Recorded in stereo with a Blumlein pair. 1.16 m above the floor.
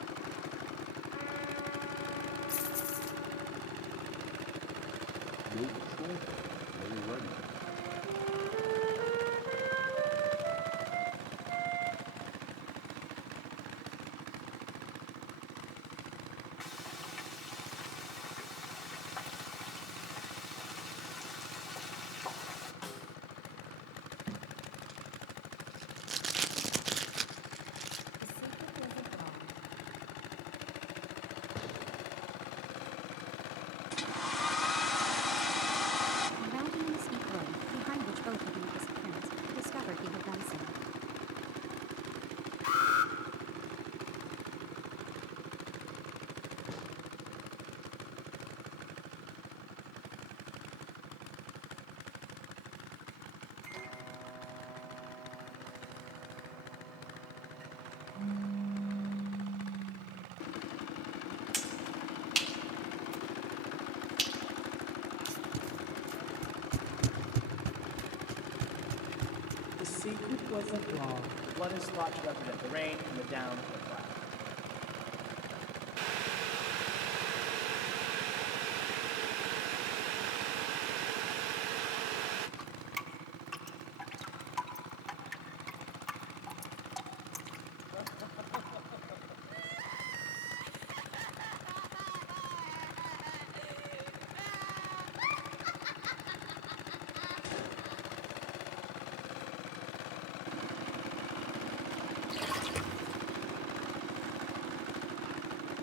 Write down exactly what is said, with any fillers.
Build control. Are you ready? The secret wasn't long. One is thought to represent the rain and the down or cloud.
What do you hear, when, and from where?
1.1 s a trumpet: 70° left, 3 m
2.5 s keys jangling: 45° left, 1.1 m
5.5 s a man speaking: 15° left, 2.5 m
7.6 s a flute: 50° right, 2.0 m
16.6 s frying: 5° left, 3.5 m
22.8 s a snare drum: 10° left, 1.0 m
24.3 s tape being pulled: 20° right, 1.2 m
28.2 s a woman speaking: 70° left, 1.4 m
31.6 s a gunshot: 25° left, 4 m
33.9 s a hair dryer: 10° left, 5 m
36.4 s a woman speaking: 25° right, 0.8 m
42.6 s an alarm: 55° left, 3 m
46.7 s a gunshot: 5° left, 2.0 m
53.6 s a microwave: 30° right, 4 m
58.1 s a pop: 20° right, 1.2 m
61.5 s a finger snap: 15° right, 3.5 m
65.2 s tape being pulled: 50° right, 2.5 m
69.8 s a woman speaking: 25° left, 3 m
71.5 s a man speaking: 10° left, 2.5 m
76.0 s boiling: 45° right, 1.1 m
82.6 s dripping: 5° right, 5 m
87.9 s laughter: 60° left, 1.9 m
89.5 s crying: 55° right, 0.7 m
95.2 s a giggle: 60° left, 1.4 m
97.5 s a gunshot: 55° left, 2 m
102.3 s a splash: 5° right, 2.5 m